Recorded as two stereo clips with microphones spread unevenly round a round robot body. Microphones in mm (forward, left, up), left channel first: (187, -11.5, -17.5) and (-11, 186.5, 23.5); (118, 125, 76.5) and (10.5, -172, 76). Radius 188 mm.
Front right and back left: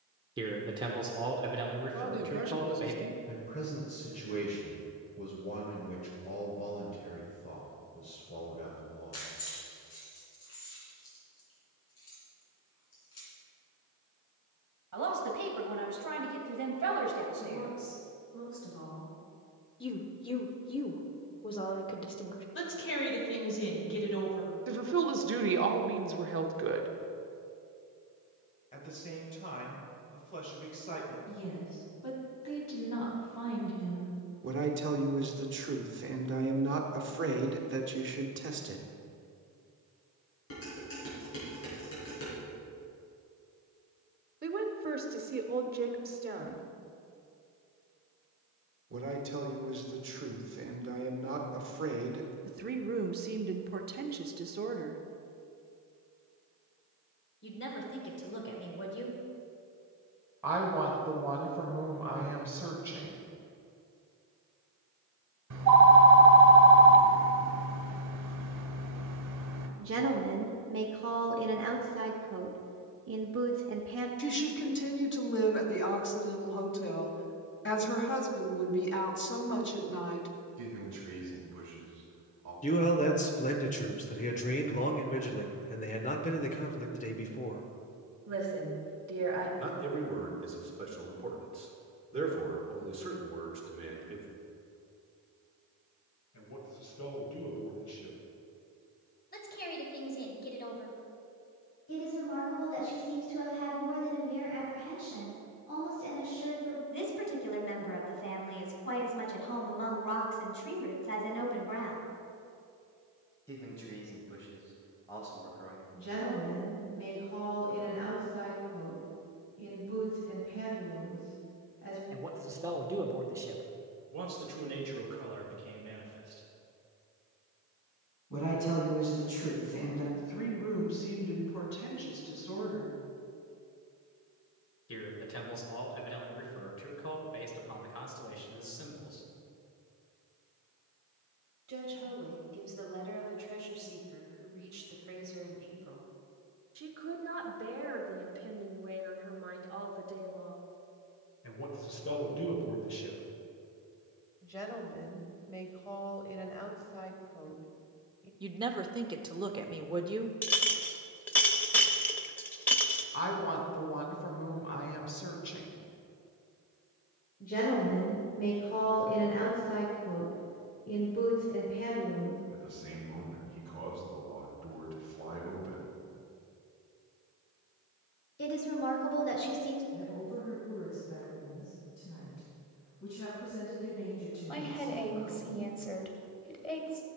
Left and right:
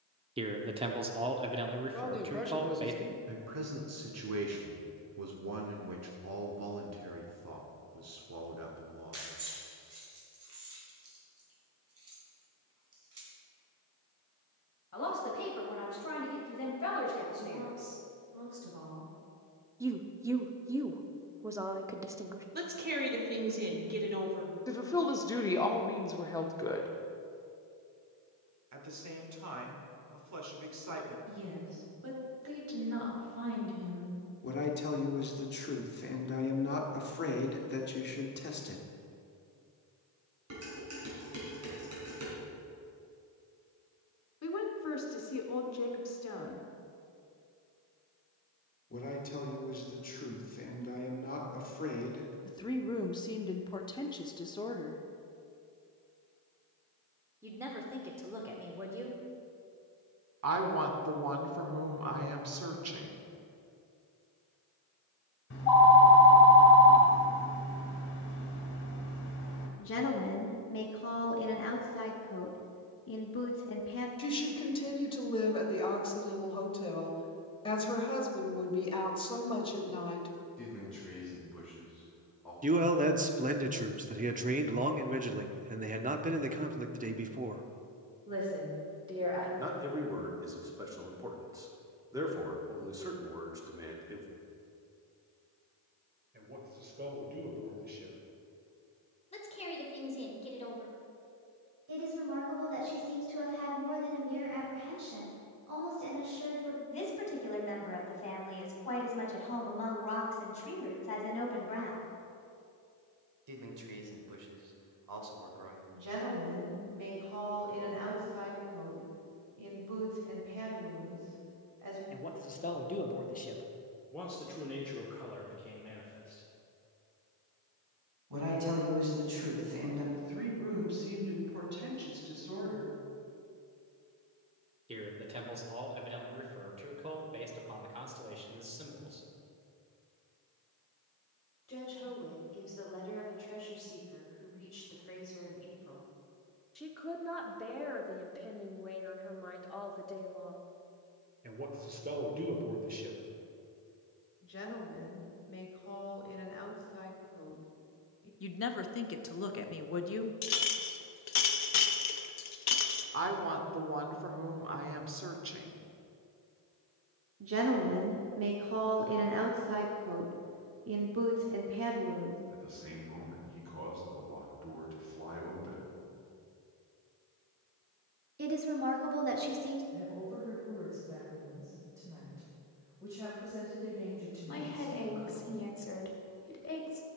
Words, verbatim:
Here, the temples all evidently Well, the refer to a impression cult was this faithful. and present situation was one in which all voluntary thought was swallowed up in water. I lost the paper when I was trying to get to them fellers downstairs. Most, most of all, you, you, you was all I could distinguish. Let's carry the things in and get it over. To fulfill this duty, all means were held good. At the same time, a flush of excitement. Yes, but they cannot find him. What I tell you is the truth, and I am not afraid that you should test it. We went first to see old Jacob Stone. What I tell you is the truth, and I am not afraid. The three rooms seemed in portentous disorder. You'd never think it to look at me, would you? I want the one for whom I am searching. Gentlemen may call in an outside coat, in boots and pants. She should continue to live at the Occidental Hotel, as her husband would be out so much at night. Hidden trees and bushes. Ewell led splendid troops that he had trained long and vigilantly, and they had not been in the conflict the day before. Listen, dear, I... Not every word is of special importance. Therefore, only certain words demand infamy. And what does Estella do aboard the ship? Let's carry the things in and get it over. It is remarkable that she seems to have had more than a mere apprehension, almost an assured for this particular member of the family is quite as much at home among rocks and tree roots as in open ground. Hidden trees and bushes also were growing there. Gentlemen may call in an outside coat, in boots and pantaloons, as... And what does Estella do aboard the ship? Once the true nature of color became manifest. What I tell you is the truth, and the three rooms seemed in portentous disorder. Here, the temples all evidently refer to a cult based upon the constellation as symbols. Judge Howitt gives the letter of a treasure seeker who reached the Fraser in April. She could not bear the impending weight on her mind all the day long. And what does Estella do aboard the ship? Gentlemen may call in an outside coat. You'd never think it to look at me, would you? I want the one for whom I am searching. Gentlemen may call in an outside coat, in boots and pantaloons. At the same moment, he caused the locked door to fly open. It is remarkable that she seems to have overheard words of Agglemans tonight, which have presented a danger to... My head aches, he answered. It aches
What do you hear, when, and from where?
0.4 s a man speaking: 150° right, 0.8 m
1.9 s a man speaking: 160° left, 1.0 m
3.3 s a man speaking: 100° right, 1.2 m
9.1 s keys jangling: 65° right, 3 m
14.9 s a woman speaking: 130° left, 1.8 m
17.4 s a woman speaking: 95° right, 4 m
19.8 s a woman speaking: 40° right, 0.9 m
22.5 s a woman speaking: 60° right, 2.0 m
24.7 s a woman speaking: 140° left, 0.9 m
28.7 s a man speaking: 110° right, 1.8 m
31.3 s a woman speaking: 70° right, 3 m
34.4 s a man speaking: 105° left, 1.3 m
40.5 s dishes clattering: 70° right, 4 m
44.4 s a woman speaking: 80° left, 1.2 m
48.9 s a man speaking: 115° left, 1.6 m
52.5 s a woman speaking: 125° left, 0.8 m
57.4 s a woman speaking: 30° right, 1.4 m
60.4 s a woman speaking: 135° right, 1.2 m
65.5 s a phone ringing: 125° left, 1.5 m
69.8 s a woman speaking: 105° left, 1.0 m
74.2 s a woman speaking: 5° right, 2 m
80.6 s a man speaking: 155° left, 1.9 m
82.6 s a man speaking: 60° right, 0.9 m
88.3 s a woman speaking: straight behind, 2 m
89.6 s a man speaking: 170° right, 1.4 m
96.3 s a man speaking: 55° right, 2.5 m
99.3 s a woman speaking: straight ahead, 2 m
101.9 s a woman speaking: 85° right, 2.5 m
106.9 s a woman speaking: straight ahead, 3.5 m
113.5 s a man speaking: 125° right, 1.7 m
115.9 s a woman speaking: 95° right, 3 m
122.1 s a man speaking: 50° left, 1.3 m
124.1 s a man speaking: 155° left, 1.2 m
128.3 s a man speaking: 90° right, 3.5 m
130.1 s a woman speaking: 55° right, 3.5 m
134.9 s a man speaking: 45° right, 2 m
141.7 s a woman speaking: 135° left, 2.0 m
146.8 s a woman speaking: 160° left, 1.0 m
151.4 s a man speaking: 55° right, 1.8 m
154.4 s a woman speaking: 25° left, 2.0 m
158.4 s a woman speaking: 60° left, 0.9 m
160.4 s a clink: 35° left, 0.9 m
163.1 s a woman speaking: 70° right, 1.3 m
167.4 s a woman speaking: 85° right, 1.0 m
172.5 s a man speaking: 150° right, 2 m
178.4 s a woman speaking: 65° right, 1.7 m
179.9 s a woman speaking: 30° right, 3 m
184.5 s a woman speaking: 20° left, 2.5 m